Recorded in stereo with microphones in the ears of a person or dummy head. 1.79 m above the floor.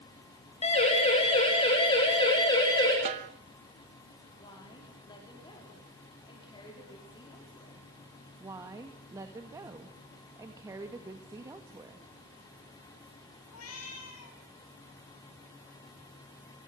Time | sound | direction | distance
0.6 | a siren | 35° left (ahead or behind) | 7 m
3.0 | a snare drum | 40° right (ahead or behind) | 1.7 m
4.4 | a woman speaking | 25° left (ahead or behind) | 5.5 m
8.4 | a woman speaking | 15° right (ahead or behind) | 2 m
13.5 | a cat meowing | 80° left | 6.5 m